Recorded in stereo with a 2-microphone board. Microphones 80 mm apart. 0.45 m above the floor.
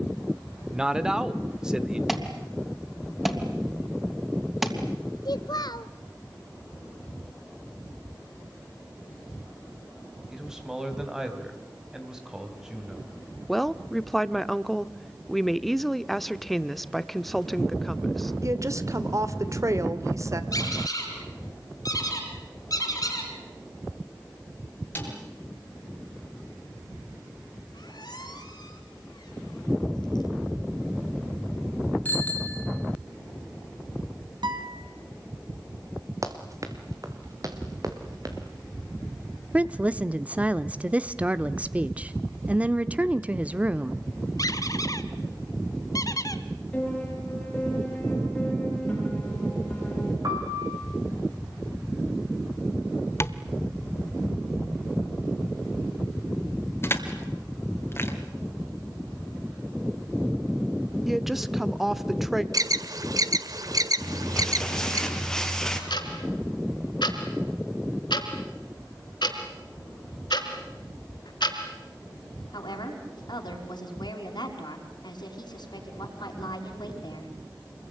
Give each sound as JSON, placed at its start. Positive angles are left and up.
{"t": 0.7, "sound": "a man speaking", "side_deg": -10, "distance_m": 0.9}
{"t": 2.1, "sound": "an alarm", "side_deg": -5, "distance_m": 3.0}
{"t": 5.2, "sound": "a child speaking", "side_deg": 65, "distance_m": 1.1}
{"t": 10.3, "sound": "a man speaking", "side_deg": -5, "distance_m": 3.5}
{"t": 13.5, "sound": "a woman speaking", "side_deg": 0, "distance_m": 0.7}
{"t": 18.4, "sound": "a woman speaking", "side_deg": -45, "distance_m": 1.6}
{"t": 20.5, "sound": "a squeak", "side_deg": 55, "distance_m": 6.5}
{"t": 24.9, "sound": "a snare drum", "side_deg": 25, "distance_m": 7.5}
{"t": 27.7, "sound": "a squeak", "side_deg": 70, "distance_m": 4.0}
{"t": 32.0, "sound": "a bicycle bell", "side_deg": 20, "distance_m": 3.0}
{"t": 34.4, "sound": "a guitar", "side_deg": -80, "distance_m": 2.5}
{"t": 36.2, "sound": "running footsteps", "side_deg": -40, "distance_m": 2.5}
{"t": 39.5, "sound": "a woman speaking", "side_deg": -20, "distance_m": 0.7}
{"t": 44.4, "sound": "a squeak", "side_deg": 50, "distance_m": 1.2}
{"t": 46.7, "sound": "a piano", "side_deg": 15, "distance_m": 8.5}
{"t": 50.2, "sound": "a piano", "side_deg": -55, "distance_m": 5.5}
{"t": 53.2, "sound": "tapping", "side_deg": 35, "distance_m": 0.9}
{"t": 56.8, "sound": "crushing", "side_deg": 30, "distance_m": 2.5}
{"t": 61.1, "sound": "a woman speaking", "side_deg": -5, "distance_m": 0.9}
{"t": 62.5, "sound": "an alarm", "side_deg": -55, "distance_m": 1.1}
{"t": 64.0, "sound": "crumpling", "side_deg": 10, "distance_m": 3.0}
{"t": 65.9, "sound": "ticking", "side_deg": 75, "distance_m": 3.5}
{"t": 72.5, "sound": "a woman speaking", "side_deg": 70, "distance_m": 5.5}